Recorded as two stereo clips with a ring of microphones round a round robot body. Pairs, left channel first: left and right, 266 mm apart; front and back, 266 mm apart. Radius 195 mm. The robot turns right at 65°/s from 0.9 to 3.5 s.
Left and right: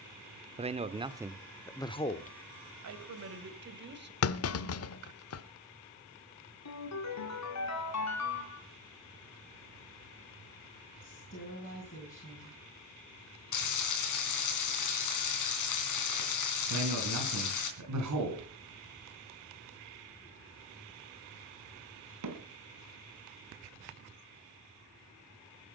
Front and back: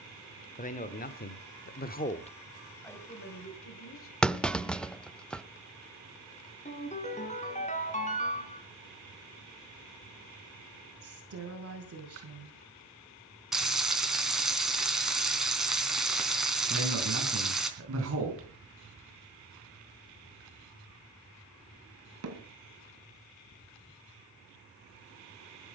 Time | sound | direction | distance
0.6 | a man speaking | 40° right | 1.0 m
2.8 | a woman speaking | 85° right | 2.5 m
4.2 | a clunk | 85° left | 0.7 m
6.7 | a ringtone | 65° left | 2.5 m
11.0 | a woman speaking | 160° left | 4 m
13.5 | frying | 90° left | 3.5 m
16.7 | a man speaking | 130° right | 3.5 m
22.2 | hammering | 130° right | 1.6 m